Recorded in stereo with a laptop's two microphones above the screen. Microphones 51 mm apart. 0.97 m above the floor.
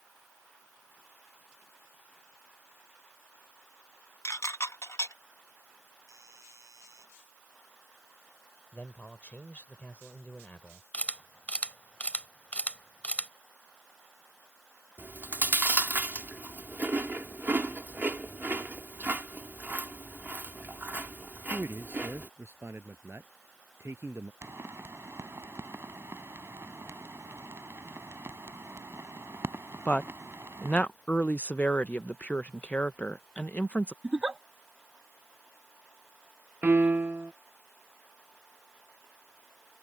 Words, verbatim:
Then Pollock changed the castle into an apple. Here it is, sir, responded McNutt, taking the... But, in that early severity of the Puritan character, an inference of...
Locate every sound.
4.2 s dishes clattering: 70° left (ahead or behind)
6.1 s a doorbell: 80° right
8.7 s a man speaking: 30° left (ahead or behind)
10.9 s a camera shutter: 25° left (ahead or behind)
15.0 s chewing: 40° right (ahead or behind)
21.5 s a man speaking: 50° right (ahead or behind)
24.4 s a pop: 55° right (ahead or behind)
29.9 s a woman speaking: 35° left (ahead or behind)
34.0 s a giggle: 30° right (ahead or behind)
36.6 s a piano: 35° right (ahead or behind)